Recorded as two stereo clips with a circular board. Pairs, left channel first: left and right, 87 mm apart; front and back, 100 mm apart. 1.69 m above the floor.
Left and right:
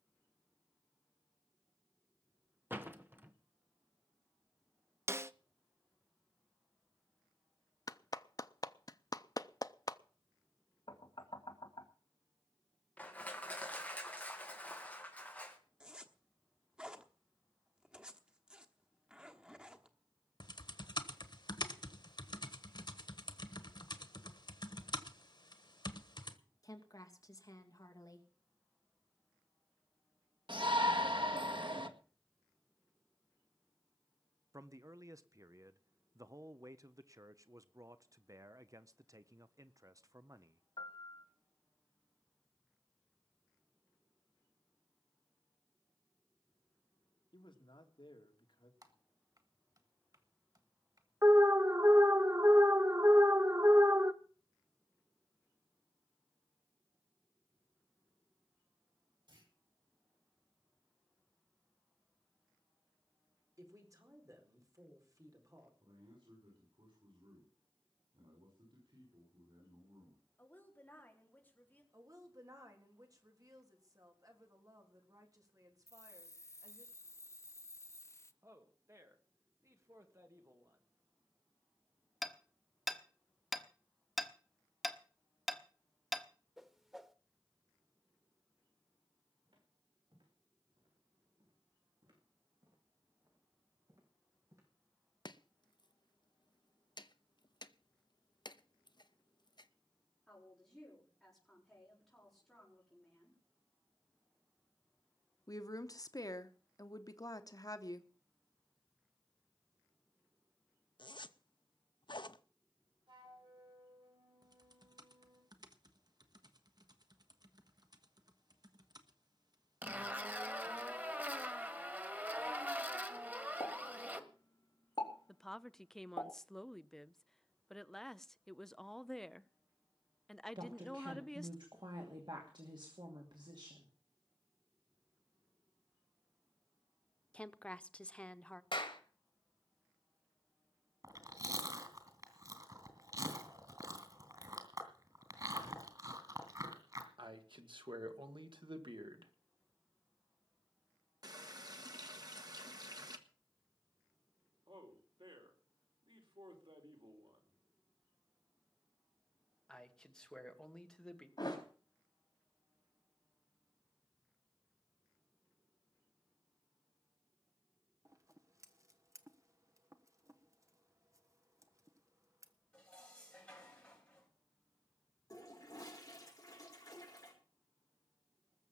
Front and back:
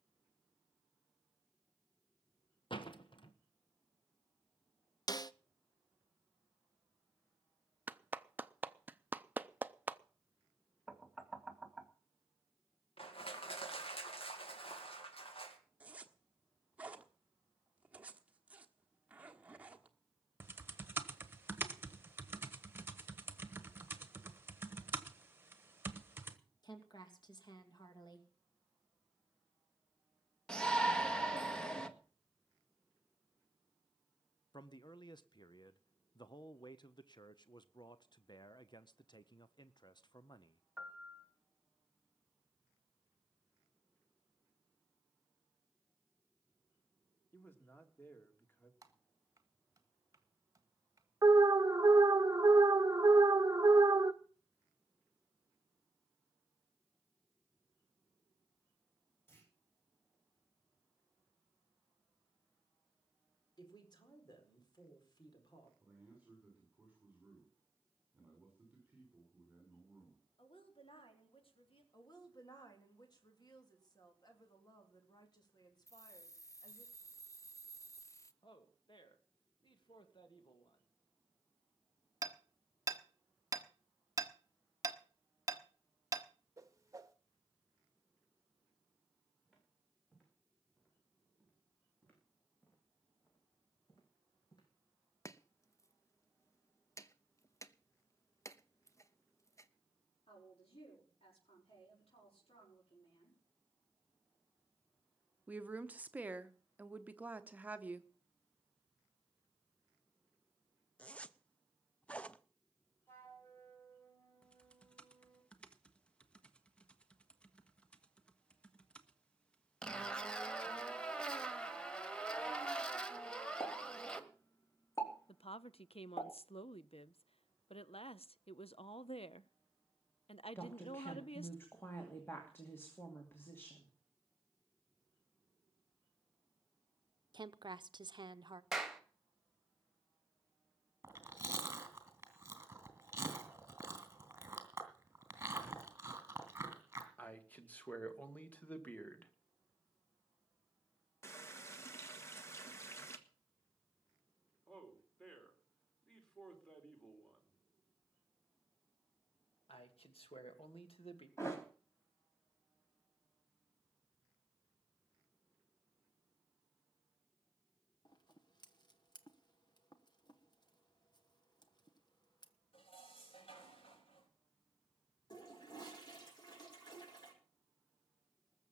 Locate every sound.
2.7 s a door slam: 25° right, 1.3 m
5.1 s a snare drum: 35° right, 0.6 m
7.9 s a clap: 115° left, 0.6 m
10.9 s knocking: 95° left, 2 m
13.0 s crushing: 15° left, 2.5 m
15.8 s a zipper: 140° right, 1.3 m
20.4 s typing on a keyboard: 110° left, 1.2 m
26.6 s a woman speaking: 45° left, 2.5 m
30.5 s a shout: 80° right, 1.9 m
34.5 s a man speaking: 40° right, 0.8 m
40.8 s a piano: 95° left, 1.9 m
47.3 s a man speaking: 70° left, 2.5 m
48.8 s typing on a keyboard: 130° right, 1.7 m
51.2 s an alarm: 130° right, 1.1 m
59.3 s a clunk: 65° right, 9.5 m
63.6 s a man speaking: 40° right, 4.5 m
65.8 s a man speaking: 105° right, 6 m
70.4 s a woman speaking: 20° left, 4 m
71.9 s a woman speaking: 45° right, 3.5 m
75.9 s keys jangling: 45° left, 0.8 m
78.4 s a man speaking: 35° right, 2.5 m
82.2 s hammering: straight behind, 1.4 m
86.6 s a whoosh: 175° right, 1.1 m
89.5 s footsteps: 90° right, 9 m; by 94.7 s 40° right, 4.5 m
95.2 s chopping: 60° left, 0.7 m
100.3 s a woman speaking: 5° left, 6 m
105.5 s a woman speaking: 110° left, 0.9 m
111.0 s a zipper: 75° left, 0.7 m
113.1 s a flute: 70° right, 5.5 m
114.4 s typing on a keyboard: 75° right, 1.3 m
119.8 s a zipper: 65° right, 1.6 m
123.6 s a pop: 55° left, 3.5 m
125.3 s a woman speaking: 5° left, 0.7 m
130.6 s a woman speaking: 65° right, 2.5 m
137.3 s a woman speaking: 160° left, 0.7 m
138.7 s a clap: 95° left, 1.9 m
141.0 s chewing: 125° right, 2.5 m
147.2 s a man speaking: 75° right, 1.9 m
151.2 s a running tap: 60° right, 1.5 m
154.7 s a man speaking: 80° right, 4.5 m
159.7 s a man speaking: 5° left, 2.5 m
161.4 s a thud: 55° left, 4 m
168.1 s scissors: 40° right, 1.2 m
172.7 s dishes clattering: 15° left, 6 m
175.3 s a toilet flushing: 40° left, 5.5 m